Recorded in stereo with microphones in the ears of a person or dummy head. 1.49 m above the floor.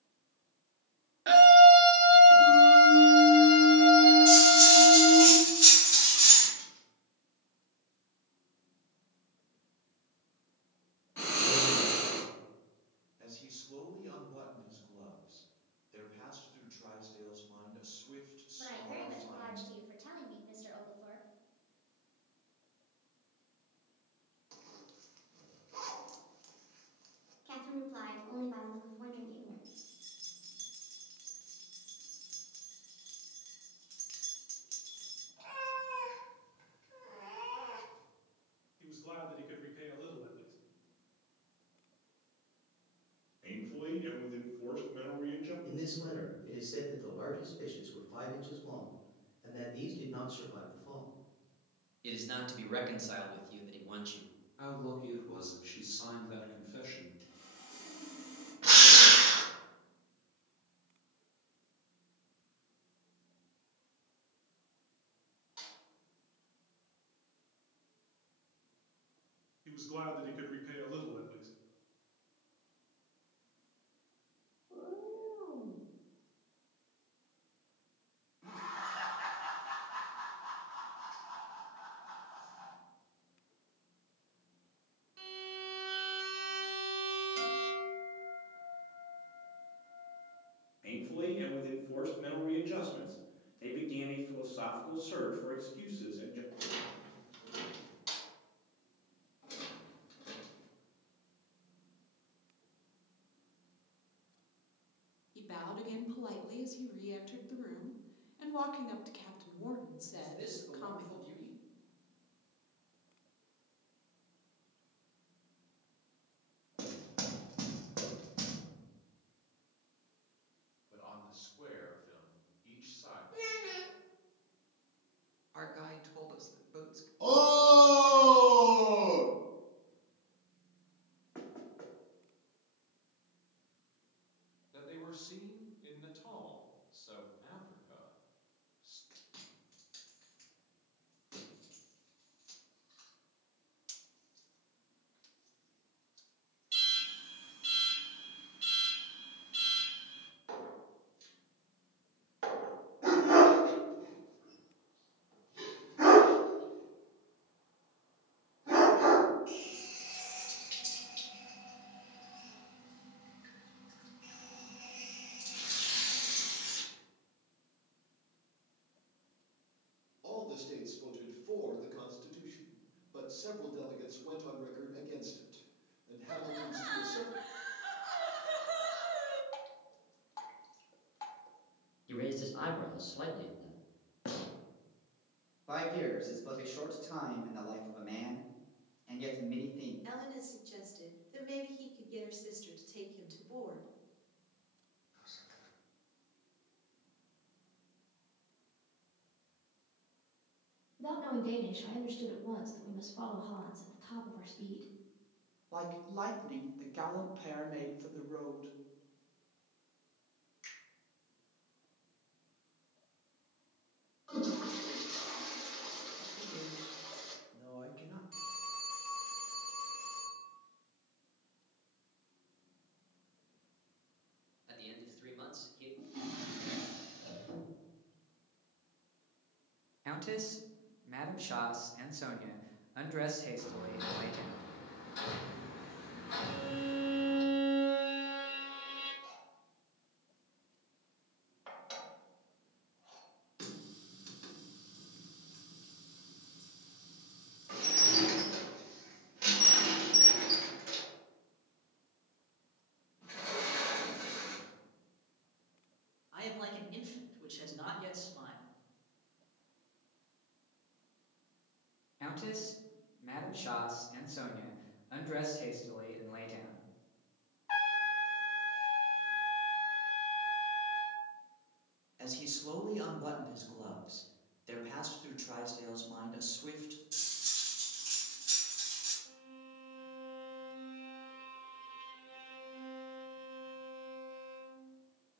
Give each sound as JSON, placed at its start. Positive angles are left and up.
{"t": 1.3, "sound": "a scream", "side_deg": -55, "distance_m": 0.5}
{"t": 4.2, "sound": "cutlery clinking", "side_deg": -25, "distance_m": 1.5}
{"t": 6.6, "sound": "a splash", "side_deg": -20, "distance_m": 1.1}
{"t": 11.2, "sound": "snoring", "side_deg": 10, "distance_m": 1.3}
{"t": 13.2, "sound": "a man speaking", "side_deg": -35, "distance_m": 1.1}
{"t": 18.6, "sound": "a woman speaking", "side_deg": -80, "distance_m": 0.6}
{"t": 24.5, "sound": "a zipper", "side_deg": -55, "distance_m": 0.7}
{"t": 27.4, "sound": "a woman speaking", "side_deg": -15, "distance_m": 1.3}
{"t": 29.6, "sound": "keys jangling", "side_deg": -50, "distance_m": 0.7}
{"t": 35.4, "sound": "a cat meowing", "side_deg": -35, "distance_m": 1.5}
{"t": 38.8, "sound": "a man speaking", "side_deg": 35, "distance_m": 1.7}
{"t": 43.4, "sound": "a man speaking", "side_deg": -15, "distance_m": 1.9}
{"t": 45.6, "sound": "a man speaking", "side_deg": 25, "distance_m": 1.8}
{"t": 52.0, "sound": "a man speaking", "side_deg": -45, "distance_m": 0.9}
{"t": 54.6, "sound": "a man speaking", "side_deg": 60, "distance_m": 1.0}
{"t": 57.2, "sound": "sawing", "side_deg": 25, "distance_m": 1.7}
{"t": 58.6, "sound": "a drill", "side_deg": -40, "distance_m": 0.7}
{"t": 65.6, "sound": "a snare drum", "side_deg": -10, "distance_m": 1.9}
{"t": 69.7, "sound": "a man speaking", "side_deg": -65, "distance_m": 0.8}
{"t": 74.7, "sound": "a cat meowing", "side_deg": 25, "distance_m": 1.3}
{"t": 78.4, "sound": "laughter", "side_deg": 0, "distance_m": 1.3}
{"t": 85.2, "sound": "a violin", "side_deg": -80, "distance_m": 0.6}
{"t": 87.4, "sound": "a guitar", "side_deg": -45, "distance_m": 1.5}
{"t": 90.8, "sound": "a man speaking", "side_deg": 45, "distance_m": 0.9}
{"t": 96.5, "sound": "a rattle", "side_deg": -55, "distance_m": 1.4}
{"t": 98.1, "sound": "a snare drum", "side_deg": 5, "distance_m": 1.9}
{"t": 99.4, "sound": "a rattle", "side_deg": 55, "distance_m": 1.4}
{"t": 105.3, "sound": "a woman speaking", "side_deg": 85, "distance_m": 0.7}
{"t": 110.2, "sound": "a man speaking", "side_deg": -80, "distance_m": 0.7}
{"t": 116.8, "sound": "knocking", "side_deg": -55, "distance_m": 0.8}
{"t": 120.9, "sound": "a man speaking", "side_deg": 30, "distance_m": 1.9}
{"t": 123.3, "sound": "a child speaking", "side_deg": 0, "distance_m": 1.8}
{"t": 125.5, "sound": "a woman speaking", "side_deg": -65, "distance_m": 0.7}
{"t": 127.2, "sound": "a shout", "side_deg": -50, "distance_m": 1.9}
{"t": 131.3, "sound": "knocking", "side_deg": 10, "distance_m": 1.1}
{"t": 134.7, "sound": "a man speaking", "side_deg": 25, "distance_m": 1.1}
{"t": 139.1, "sound": "chewing", "side_deg": -25, "distance_m": 1.9}
{"t": 143.9, "sound": "a pop", "side_deg": -20, "distance_m": 1.6}
{"t": 146.7, "sound": "an alarm", "side_deg": -35, "distance_m": 0.9}
{"t": 150.5, "sound": "a clink", "side_deg": -65, "distance_m": 1.1}
{"t": 153.0, "sound": "a dog barking", "side_deg": -25, "distance_m": 1.8}
{"t": 159.5, "sound": "a running tap", "side_deg": -25, "distance_m": 1.1}
{"t": 165.5, "sound": "tearing paper", "side_deg": 50, "distance_m": 1.1}
{"t": 170.2, "sound": "a man speaking", "side_deg": -80, "distance_m": 1.0}
{"t": 176.3, "sound": "laughter", "side_deg": -65, "distance_m": 0.6}
{"t": 179.5, "sound": "dripping", "side_deg": 25, "distance_m": 0.7}
{"t": 182.1, "sound": "a man speaking", "side_deg": 70, "distance_m": 1.0}
{"t": 184.2, "sound": "a gunshot", "side_deg": 75, "distance_m": 0.6}
{"t": 185.7, "sound": "a man speaking", "side_deg": 5, "distance_m": 1.4}
{"t": 190.0, "sound": "a woman speaking", "side_deg": -50, "distance_m": 1.5}
{"t": 195.1, "sound": "whispering", "side_deg": 65, "distance_m": 1.0}
{"t": 201.0, "sound": "a woman speaking", "side_deg": 15, "distance_m": 1.3}
{"t": 205.7, "sound": "a woman speaking", "side_deg": -45, "distance_m": 0.8}
{"t": 210.6, "sound": "a finger snap", "side_deg": 40, "distance_m": 1.5}
{"t": 214.3, "sound": "a toilet flushing", "side_deg": 5, "distance_m": 1.0}
{"t": 216.4, "sound": "a man speaking", "side_deg": -30, "distance_m": 0.7}
{"t": 218.3, "sound": "a phone ringing", "side_deg": -5, "distance_m": 1.8}
{"t": 224.7, "sound": "a man speaking", "side_deg": -70, "distance_m": 1.2}
{"t": 226.0, "sound": "a drawer", "side_deg": -55, "distance_m": 1.8}
{"t": 230.1, "sound": "a man speaking", "side_deg": -55, "distance_m": 0.5}
{"t": 233.6, "sound": "hammering", "side_deg": 60, "distance_m": 0.5}
{"t": 236.4, "sound": "a violin", "side_deg": -5, "distance_m": 1.4}
{"t": 239.2, "sound": "cutlery clinking", "side_deg": 5, "distance_m": 1.7}
{"t": 243.6, "sound": "a running tap", "side_deg": -40, "distance_m": 1.2}
{"t": 247.7, "sound": "dishes clattering", "side_deg": -55, "distance_m": 0.9}
{"t": 253.2, "sound": "a sliding door", "side_deg": 5, "distance_m": 1.5}
{"t": 256.3, "sound": "a man speaking", "side_deg": -70, "distance_m": 0.8}
{"t": 262.2, "sound": "a man speaking", "side_deg": 30, "distance_m": 0.8}
{"t": 267.7, "sound": "a trumpet", "side_deg": 35, "distance_m": 0.7}
{"t": 272.2, "sound": "a man speaking", "side_deg": -15, "distance_m": 1.1}
{"t": 277.1, "sound": "cutlery clinking", "side_deg": -60, "distance_m": 1.3}
{"t": 279.2, "sound": "a violin", "side_deg": -80, "distance_m": 0.5}